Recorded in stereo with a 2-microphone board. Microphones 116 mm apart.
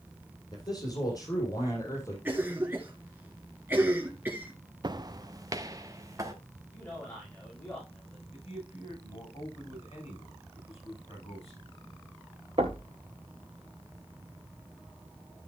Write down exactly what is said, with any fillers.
If this is all true, why on earth? Like, you know, and I know, and we all know that if he appeared more open with anyone, it was with Bragosa.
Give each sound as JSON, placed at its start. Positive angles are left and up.
{"t": 0.5, "sound": "a man speaking", "side_deg": 40, "distance_m": 5.0}
{"t": 2.2, "sound": "a cough", "side_deg": -20, "distance_m": 1.5}
{"t": 4.8, "sound": "footsteps", "side_deg": -40, "distance_m": 0.6}
{"t": 6.7, "sound": "a man speaking", "side_deg": 25, "distance_m": 8.5}
{"t": 8.3, "sound": "a man speaking", "side_deg": 60, "distance_m": 9.0}
{"t": 12.6, "sound": "knocking", "side_deg": -60, "distance_m": 1.6}